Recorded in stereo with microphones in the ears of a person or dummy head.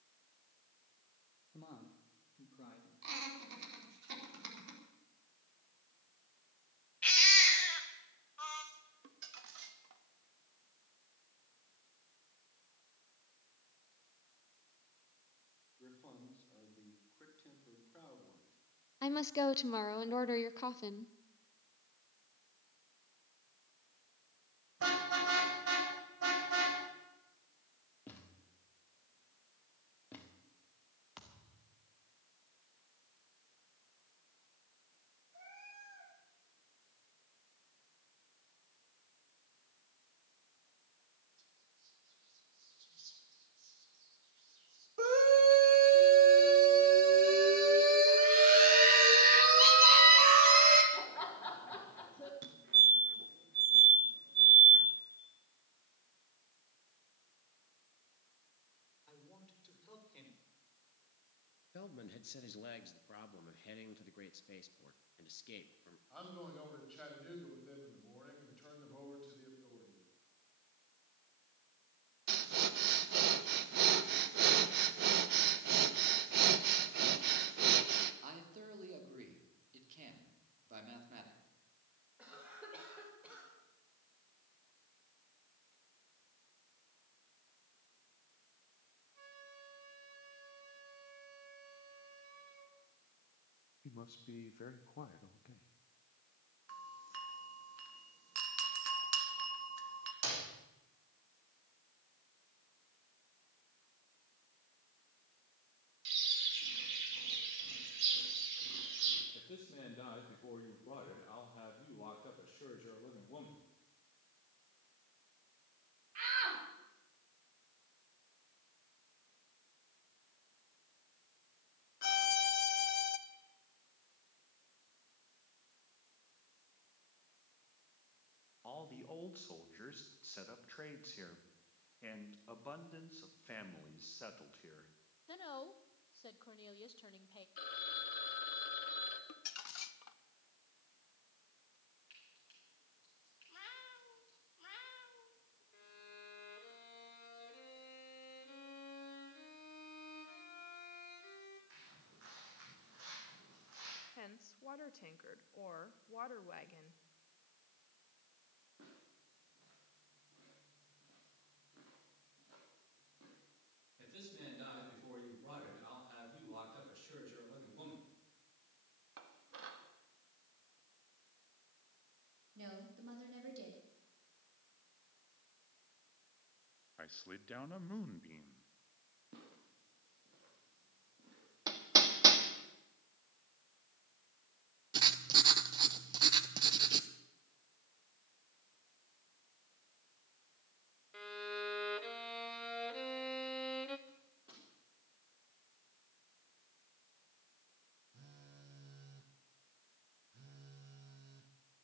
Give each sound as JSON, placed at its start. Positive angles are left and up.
{"t": 1.5, "sound": "a man speaking", "side_deg": 20, "distance_m": 1.4}
{"t": 3.0, "sound": "laughter", "side_deg": -65, "distance_m": 4.0}
{"t": 7.0, "sound": "a baby crying", "side_deg": 10, "distance_m": 2.0}
{"t": 9.0, "sound": "crumpling", "side_deg": -65, "distance_m": 1.4}
{"t": 15.8, "sound": "a man speaking", "side_deg": 10, "distance_m": 4.0}
{"t": 19.0, "sound": "a woman speaking", "side_deg": 15, "distance_m": 0.6}
{"t": 24.8, "sound": "a car horn", "side_deg": -80, "distance_m": 4.5}
{"t": 28.1, "sound": "a thud", "side_deg": 10, "distance_m": 1.8}
{"t": 31.2, "sound": "a thud", "side_deg": 0, "distance_m": 1.7}
{"t": 35.3, "sound": "a cat meowing", "side_deg": -50, "distance_m": 6.5}
{"t": 41.4, "sound": "whispering", "side_deg": -70, "distance_m": 4.0}
{"t": 45.0, "sound": "a scream", "side_deg": -45, "distance_m": 2.5}
{"t": 50.9, "sound": "laughter", "side_deg": 10, "distance_m": 4.0}
{"t": 52.4, "sound": "a fire alarm", "side_deg": -50, "distance_m": 1.5}
{"t": 59.1, "sound": "a man speaking", "side_deg": 5, "distance_m": 4.5}
{"t": 61.7, "sound": "a man speaking", "side_deg": 50, "distance_m": 0.8}
{"t": 66.1, "sound": "a man speaking", "side_deg": 0, "distance_m": 4.0}
{"t": 72.3, "sound": "breathing", "side_deg": -60, "distance_m": 1.0}
{"t": 78.2, "sound": "a man speaking", "side_deg": -45, "distance_m": 3.0}
{"t": 82.2, "sound": "a cough", "side_deg": -10, "distance_m": 5.5}
{"t": 89.2, "sound": "a flute", "side_deg": -50, "distance_m": 3.0}
{"t": 93.8, "sound": "a man speaking", "side_deg": 50, "distance_m": 0.7}
{"t": 96.7, "sound": "a doorbell", "side_deg": -80, "distance_m": 1.9}
{"t": 100.2, "sound": "a clap", "side_deg": -80, "distance_m": 4.5}
{"t": 106.0, "sound": "a bird", "side_deg": -65, "distance_m": 3.0}
{"t": 109.3, "sound": "a man speaking", "side_deg": 35, "distance_m": 1.8}
{"t": 116.2, "sound": "a shout", "side_deg": -45, "distance_m": 4.5}
{"t": 122.0, "sound": "a violin", "side_deg": 55, "distance_m": 0.8}
{"t": 128.6, "sound": "a man speaking", "side_deg": 10, "distance_m": 1.7}
{"t": 135.3, "sound": "a woman speaking", "side_deg": 25, "distance_m": 0.7}
{"t": 137.6, "sound": "a phone ringing", "side_deg": 50, "distance_m": 1.9}
{"t": 139.3, "sound": "crumpling", "side_deg": 85, "distance_m": 0.9}
{"t": 142.1, "sound": "frying", "side_deg": -30, "distance_m": 4.0}
{"t": 143.5, "sound": "a cat meowing", "side_deg": 60, "distance_m": 1.5}
{"t": 145.7, "sound": "a violin", "side_deg": 55, "distance_m": 1.8}
{"t": 151.7, "sound": "footsteps", "side_deg": -75, "distance_m": 6.0}
{"t": 154.2, "sound": "a woman speaking", "side_deg": 45, "distance_m": 0.7}
{"t": 158.8, "sound": "footsteps", "side_deg": -65, "distance_m": 7.5}
{"t": 164.0, "sound": "a man speaking", "side_deg": -70, "distance_m": 9.0}
{"t": 169.2, "sound": "dishes clattering", "side_deg": -75, "distance_m": 1.7}
{"t": 172.6, "sound": "a woman speaking", "side_deg": -75, "distance_m": 3.5}
{"t": 177.0, "sound": "a man speaking", "side_deg": 5, "distance_m": 0.6}
{"t": 179.3, "sound": "footsteps", "side_deg": -60, "distance_m": 3.0}
{"t": 181.7, "sound": "hammering", "side_deg": -20, "distance_m": 1.5}
{"t": 184.9, "sound": "writing", "side_deg": -25, "distance_m": 0.6}
{"t": 191.1, "sound": "a violin", "side_deg": 5, "distance_m": 0.8}
{"t": 194.1, "sound": "a microwave", "side_deg": -25, "distance_m": 4.0}
{"t": 198.1, "sound": "a phone buzzing", "side_deg": -55, "distance_m": 1.0}